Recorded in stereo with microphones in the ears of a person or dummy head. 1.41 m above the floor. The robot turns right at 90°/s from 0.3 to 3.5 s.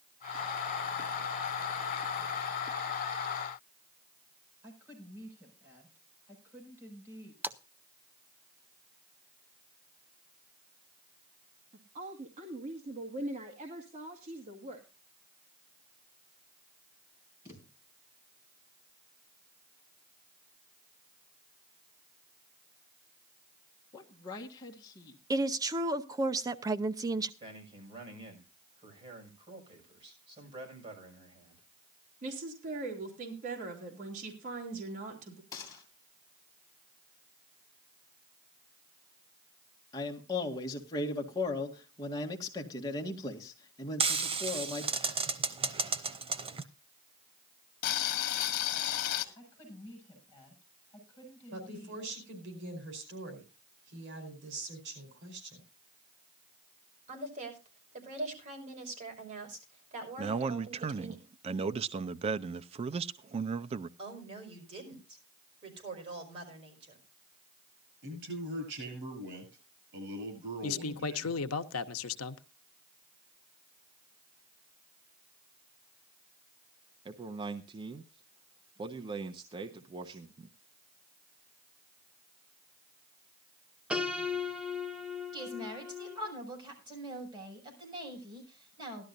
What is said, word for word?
I couldn't meet him, Anne. I couldn't indeed. Of all the unreasonable women I ever saw, she's the worst. What right had he? It is true, of course, that pregnancy and... Fanny came running in, her hair in curl papers, some bread and butter in her hand. Missus Barry will think better of it when she finds you're not to... I am always afraid of a quarrel when I am expected at any place, and when such a quarrel might... I couldn't meet him, Anne. I couldn't indeed. But before she could begin her story, he added this searching question. On the fifth, the British Prime Minister announced that war... Now on returning, between... I noticed on the bed in the furthest corner of the room... Oh, no, you didn't, retorted old Mother Nature. Into her chamber went a little girl... You speak quite truly about that, Mister Stump. April nineteenth, body lay in state at Washington. She is married to the Honourable Captain Milbay of the Navy. Now,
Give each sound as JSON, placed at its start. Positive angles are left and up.
{"t": 4.6, "sound": "a woman speaking", "side_deg": -10, "distance_m": 6.5}
{"t": 7.4, "sound": "a splash", "side_deg": -10, "distance_m": 0.5}
{"t": 11.7, "sound": "a woman speaking", "side_deg": -40, "distance_m": 1.9}
{"t": 17.4, "sound": "a thud", "side_deg": -10, "distance_m": 4.0}
{"t": 23.9, "sound": "a woman speaking", "side_deg": 25, "distance_m": 1.7}
{"t": 25.3, "sound": "a woman speaking", "side_deg": -20, "distance_m": 0.7}
{"t": 27.4, "sound": "a man speaking", "side_deg": -30, "distance_m": 6.5}
{"t": 32.2, "sound": "a woman speaking", "side_deg": -45, "distance_m": 3.5}
{"t": 35.5, "sound": "a gunshot", "side_deg": 25, "distance_m": 3.0}
{"t": 39.9, "sound": "a man speaking", "side_deg": 25, "distance_m": 1.9}
{"t": 44.0, "sound": "frying", "side_deg": -30, "distance_m": 0.7}
{"t": 47.8, "sound": "boiling", "side_deg": 60, "distance_m": 1.6}
{"t": 49.4, "sound": "a woman speaking", "side_deg": 20, "distance_m": 8.0}
{"t": 51.5, "sound": "a woman speaking", "side_deg": -65, "distance_m": 4.5}
{"t": 57.1, "sound": "a woman speaking", "side_deg": -40, "distance_m": 5.5}
{"t": 60.2, "sound": "a man speaking", "side_deg": -35, "distance_m": 0.6}
{"t": 64.0, "sound": "a woman speaking", "side_deg": -35, "distance_m": 5.0}
{"t": 68.0, "sound": "a man speaking", "side_deg": -70, "distance_m": 9.5}
{"t": 70.6, "sound": "a man speaking", "side_deg": 85, "distance_m": 0.9}
{"t": 77.0, "sound": "a man speaking", "side_deg": -25, "distance_m": 0.9}
{"t": 83.9, "sound": "a piano", "side_deg": -5, "distance_m": 1.1}
{"t": 85.3, "sound": "a woman speaking", "side_deg": -20, "distance_m": 6.5}